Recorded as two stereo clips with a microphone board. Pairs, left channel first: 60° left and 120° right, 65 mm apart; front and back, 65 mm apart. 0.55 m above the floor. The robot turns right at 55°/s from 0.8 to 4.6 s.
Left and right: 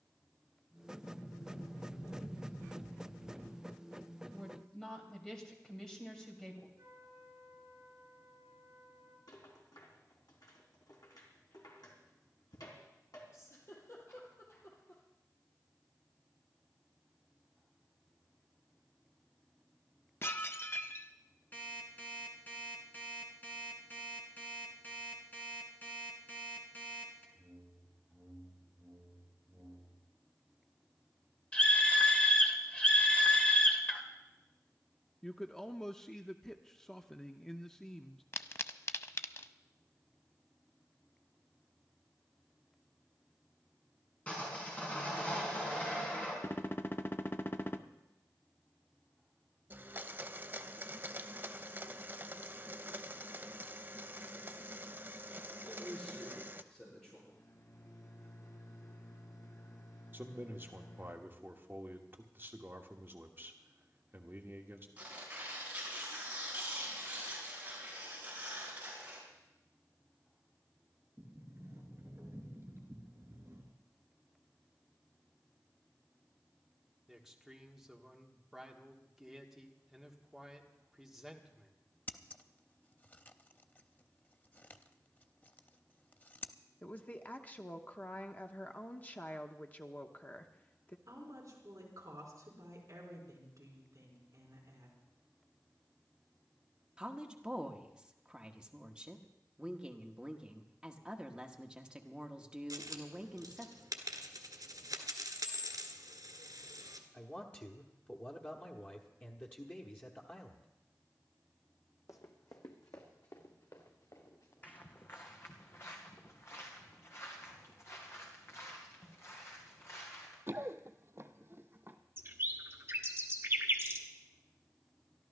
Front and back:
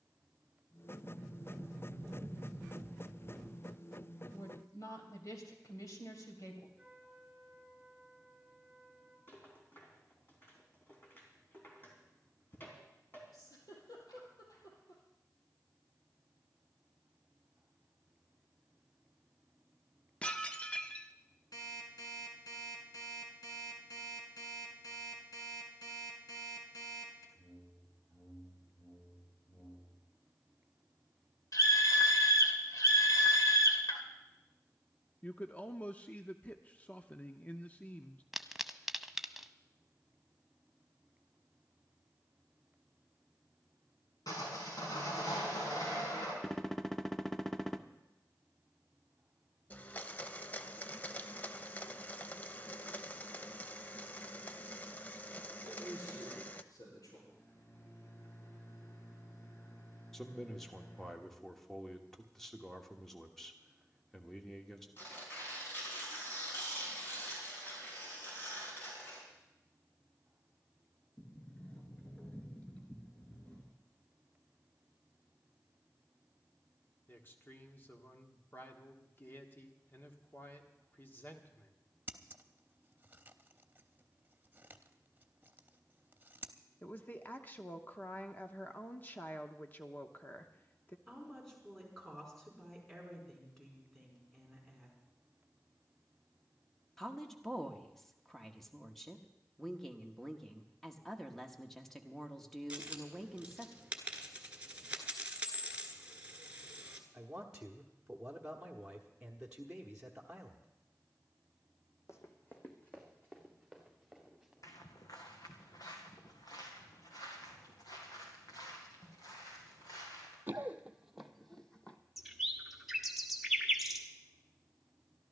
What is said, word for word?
Were it not the district commissioners who gave... You could almost see the pitch softening in the seams. Said Mitchell. Some minutes went by before Folliot took the cigar from his lips and, leaning against the extremes of unbridled gaiety and of quiet presentiment. It was the actual crying of her own child which awoke her. The How much will it cost to buy everything, do you think? Anna asked. College boys, cried his lordship, winking and blinking, as other less majestic mortals do in awakened sudden. I want to, but what about my wife and the two babies at the island?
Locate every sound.
1.0 s a sliding door: 115° left, 5.5 m; by 3.6 s 105° right, 5.5 m
4.3 s a woman speaking: 35° right, 3 m; by 6.7 s 20° right, 3 m
6.8 s a trumpet: 105° right, 5.5 m
9.3 s a rattle: 55° left, 3.5 m
13.3 s a giggle: 15° left, 3.5 m
20.2 s dishes clattering: 60° left, 0.6 m
21.5 s an alarm clock: straight ahead, 2.5 m
27.4 s a whoosh: 65° right, 3 m
31.5 s a scream: 10° right, 1.9 m
35.2 s a man speaking: 10° right, 0.6 m
38.3 s a pop: 95° left, 0.5 m
44.3 s sawing: 5° right, 5 m
46.4 s a gunshot: 80° left, 0.6 m
49.7 s a blender: 65° right, 0.6 m
55.6 s a man speaking: 15° right, 9.5 m
57.3 s a microwave: 40° left, 3 m
60.1 s a man speaking: 85° right, 1.3 m
65.0 s tearing paper: 55° right, 5 m
71.2 s a sliding door: 70° right, 2.5 m
77.1 s a man speaking: 35° right, 1.3 m
82.1 s scissors: 125° left, 0.6 m
86.8 s a woman speaking: 25° left, 0.8 m
91.1 s a woman speaking: 85° right, 5 m
97.0 s a woman speaking: 80° right, 1.0 m
102.7 s a dropped coin: 110° right, 1.4 m
107.1 s a man speaking: 110° left, 1.1 m
112.1 s running footsteps: 35° left, 1.6 m; by 114.5 s 85° left, 4.5 m
114.6 s footsteps: 5° left, 1.2 m; by 120.4 s 15° left, 6.5 m
120.5 s running footsteps: 140° right, 0.7 m; by 122.0 s 70° right, 1.0 m
122.2 s a bird: 95° right, 1.4 m